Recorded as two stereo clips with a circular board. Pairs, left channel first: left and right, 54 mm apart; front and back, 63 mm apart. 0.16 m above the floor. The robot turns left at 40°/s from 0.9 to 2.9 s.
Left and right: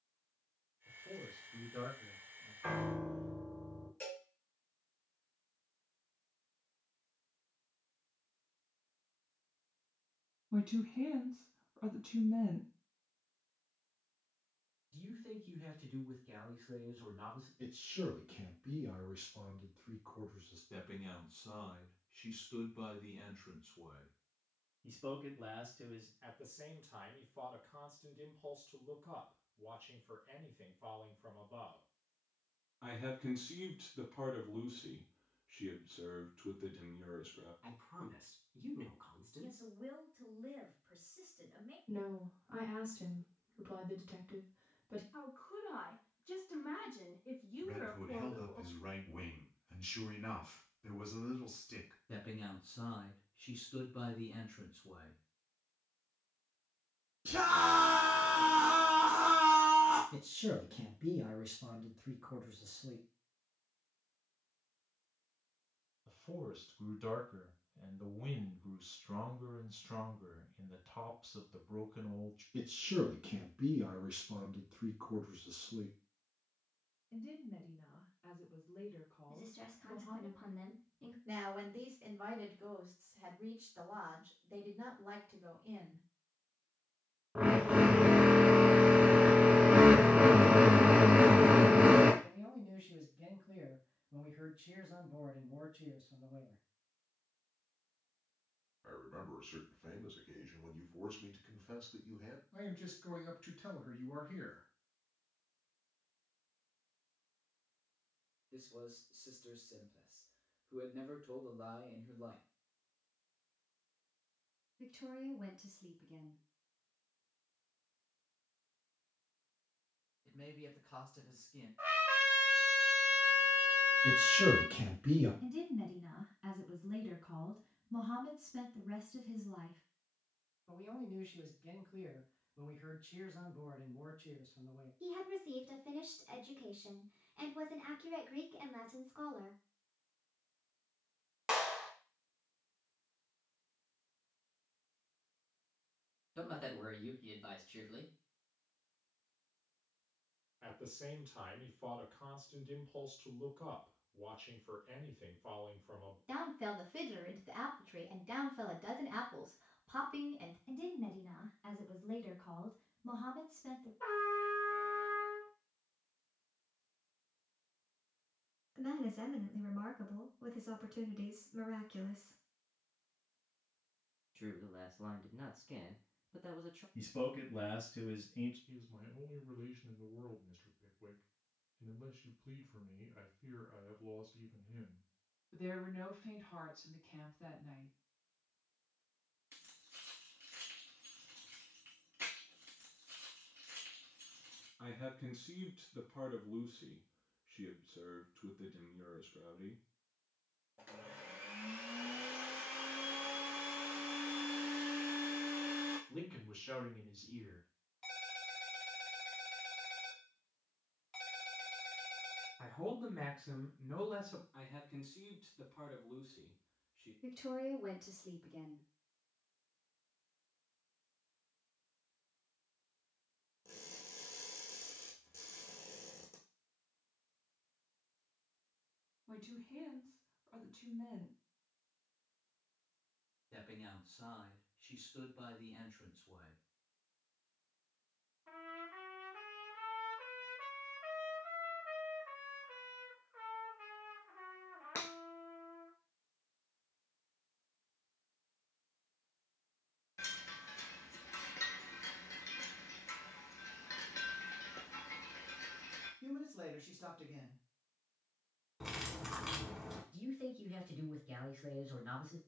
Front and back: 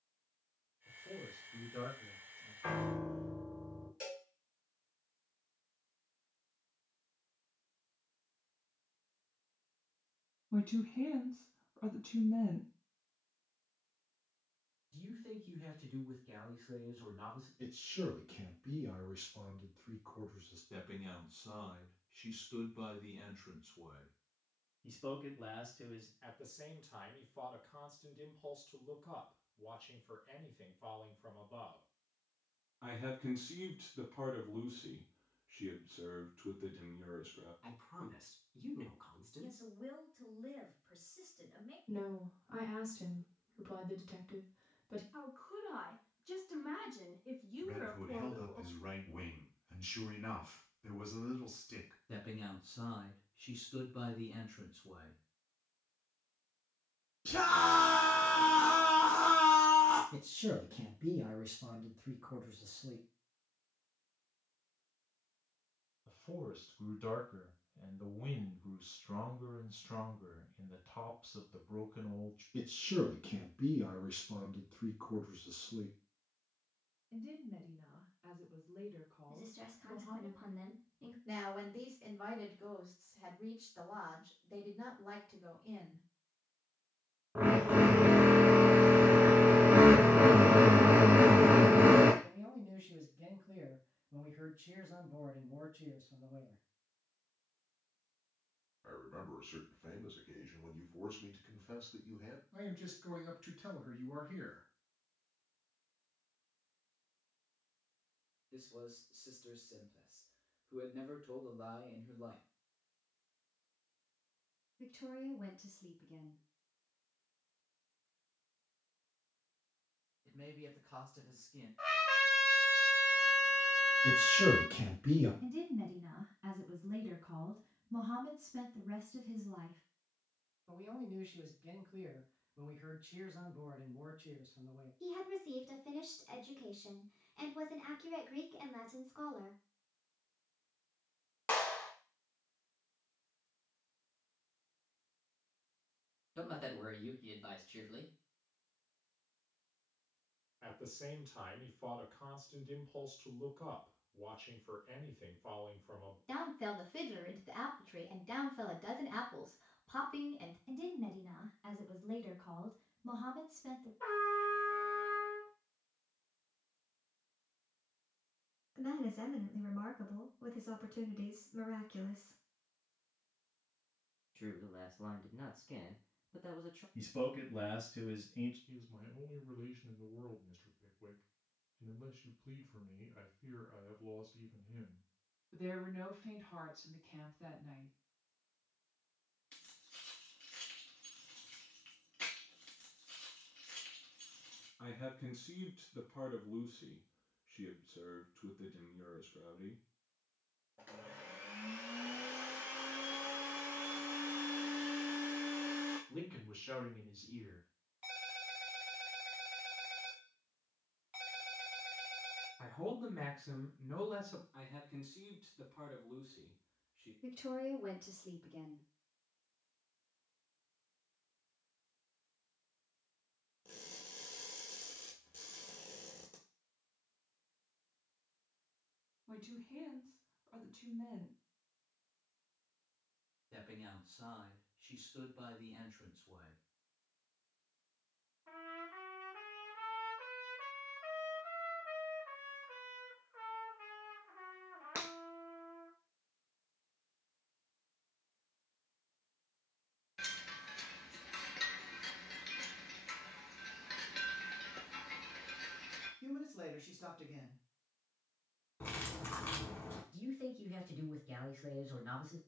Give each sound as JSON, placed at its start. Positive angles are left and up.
{"t": 0.9, "sound": "a man speaking", "azimuth_deg": -15, "distance_m": 1.4}
{"t": 2.6, "sound": "a piano", "azimuth_deg": -110, "distance_m": 1.9}
{"t": 4.0, "sound": "a cowbell", "azimuth_deg": 115, "distance_m": 1.8}
{"t": 10.5, "sound": "a woman speaking", "azimuth_deg": -35, "distance_m": 1.4}
{"t": 14.9, "sound": "a man speaking", "azimuth_deg": -130, "distance_m": 1.9}
{"t": 17.6, "sound": "a man speaking", "azimuth_deg": -100, "distance_m": 1.7}
{"t": 20.7, "sound": "a man speaking", "azimuth_deg": 60, "distance_m": 1.0}
{"t": 24.8, "sound": "a man speaking", "azimuth_deg": -65, "distance_m": 1.6}
{"t": 26.2, "sound": "a man speaking", "azimuth_deg": -75, "distance_m": 1.7}
{"t": 32.8, "sound": "a man speaking", "azimuth_deg": -140, "distance_m": 1.3}
{"t": 37.6, "sound": "a woman speaking", "azimuth_deg": -80, "distance_m": 1.4}
{"t": 39.4, "sound": "a woman speaking", "azimuth_deg": -90, "distance_m": 1.8}
{"t": 41.9, "sound": "a woman speaking", "azimuth_deg": -90, "distance_m": 1.9}
{"t": 45.1, "sound": "a woman speaking", "azimuth_deg": 95, "distance_m": 1.4}
{"t": 47.6, "sound": "a man speaking", "azimuth_deg": 40, "distance_m": 1.7}
{"t": 52.1, "sound": "a man speaking", "azimuth_deg": 65, "distance_m": 2.0}
{"t": 57.2, "sound": "a scream", "azimuth_deg": -55, "distance_m": 1.4}
{"t": 60.1, "sound": "a man speaking", "azimuth_deg": -165, "distance_m": 1.4}
{"t": 66.1, "sound": "a man speaking", "azimuth_deg": 0, "distance_m": 1.0}
{"t": 72.5, "sound": "a man speaking", "azimuth_deg": -40, "distance_m": 1.4}
{"t": 77.1, "sound": "a woman speaking", "azimuth_deg": 115, "distance_m": 1.4}
{"t": 79.3, "sound": "a woman speaking", "azimuth_deg": 150, "distance_m": 1.4}
{"t": 81.2, "sound": "a woman speaking", "azimuth_deg": -95, "distance_m": 1.5}
{"t": 87.3, "sound": "a drill", "azimuth_deg": -140, "distance_m": 0.5}
{"t": 92.2, "sound": "a man speaking", "azimuth_deg": -155, "distance_m": 1.6}
{"t": 98.8, "sound": "a man speaking", "azimuth_deg": 45, "distance_m": 1.5}
{"t": 102.5, "sound": "a man speaking", "azimuth_deg": 115, "distance_m": 1.0}
{"t": 108.5, "sound": "a man speaking", "azimuth_deg": -125, "distance_m": 1.6}
{"t": 114.8, "sound": "a woman speaking", "azimuth_deg": -20, "distance_m": 1.1}
{"t": 120.2, "sound": "a man speaking", "azimuth_deg": 150, "distance_m": 1.3}
{"t": 121.8, "sound": "a trumpet", "azimuth_deg": -95, "distance_m": 0.7}
{"t": 124.0, "sound": "a man speaking", "azimuth_deg": -135, "distance_m": 2.0}
{"t": 125.4, "sound": "a woman speaking", "azimuth_deg": -160, "distance_m": 1.5}
{"t": 130.7, "sound": "a man speaking", "azimuth_deg": 135, "distance_m": 2.0}
{"t": 135.0, "sound": "a woman speaking", "azimuth_deg": -95, "distance_m": 1.1}
{"t": 141.5, "sound": "a clap", "azimuth_deg": -30, "distance_m": 0.9}
{"t": 146.3, "sound": "a man speaking", "azimuth_deg": 55, "distance_m": 1.4}
{"t": 150.6, "sound": "a man speaking", "azimuth_deg": -115, "distance_m": 1.9}
{"t": 156.3, "sound": "a woman speaking", "azimuth_deg": -65, "distance_m": 1.5}
{"t": 160.7, "sound": "a woman speaking", "azimuth_deg": 95, "distance_m": 1.1}
{"t": 164.0, "sound": "a trumpet", "azimuth_deg": 55, "distance_m": 1.3}
{"t": 168.8, "sound": "a woman speaking", "azimuth_deg": -20, "distance_m": 1.1}
{"t": 174.3, "sound": "a man speaking", "azimuth_deg": -35, "distance_m": 1.2}
{"t": 176.9, "sound": "a man speaking", "azimuth_deg": 60, "distance_m": 1.6}
{"t": 178.7, "sound": "a man speaking", "azimuth_deg": -105, "distance_m": 1.0}
{"t": 185.5, "sound": "a woman speaking", "azimuth_deg": 100, "distance_m": 1.4}
{"t": 189.5, "sound": "keys jangling", "azimuth_deg": -65, "distance_m": 1.3}
{"t": 194.8, "sound": "a man speaking", "azimuth_deg": -55, "distance_m": 1.2}
{"t": 200.8, "sound": "a blender", "azimuth_deg": -130, "distance_m": 0.9}
{"t": 206.1, "sound": "a man speaking", "azimuth_deg": 45, "distance_m": 1.6}
{"t": 208.0, "sound": "a ringtone", "azimuth_deg": 150, "distance_m": 1.0}
{"t": 212.6, "sound": "a man speaking", "azimuth_deg": -90, "distance_m": 1.1}
{"t": 214.5, "sound": "a man speaking", "azimuth_deg": 135, "distance_m": 1.5}
{"t": 217.2, "sound": "a woman speaking", "azimuth_deg": -160, "distance_m": 1.2}
{"t": 223.7, "sound": "crushing", "azimuth_deg": 60, "distance_m": 0.7}
{"t": 229.3, "sound": "a woman speaking", "azimuth_deg": 145, "distance_m": 1.7}
{"t": 233.5, "sound": "a man speaking", "azimuth_deg": 120, "distance_m": 1.7}
{"t": 238.5, "sound": "a trumpet", "azimuth_deg": -135, "distance_m": 2.0}
{"t": 244.9, "sound": "breaking glass", "azimuth_deg": 130, "distance_m": 0.6}
{"t": 250.2, "sound": "a chime", "azimuth_deg": 90, "distance_m": 0.5}
{"t": 256.2, "sound": "a man speaking", "azimuth_deg": -110, "distance_m": 1.4}
{"t": 258.8, "sound": "cutlery clinking", "azimuth_deg": -5, "distance_m": 0.7}
{"t": 260.1, "sound": "a man speaking", "azimuth_deg": -135, "distance_m": 2.0}